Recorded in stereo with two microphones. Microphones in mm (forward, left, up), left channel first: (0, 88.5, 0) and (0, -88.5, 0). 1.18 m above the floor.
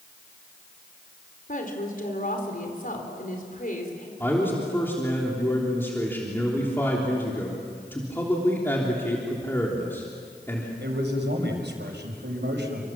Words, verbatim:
French was generosity itself in his praise. I was the first man of your administration nearly five years ago to publicly advocate preparedness. And it was his only expression for emotion.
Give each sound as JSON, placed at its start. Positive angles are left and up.
{"t": 1.5, "sound": "a woman speaking", "side_deg": 50, "distance_m": 4.5}
{"t": 4.2, "sound": "a man speaking", "side_deg": 15, "distance_m": 3.5}
{"t": 10.8, "sound": "a man speaking", "side_deg": -90, "distance_m": 5.5}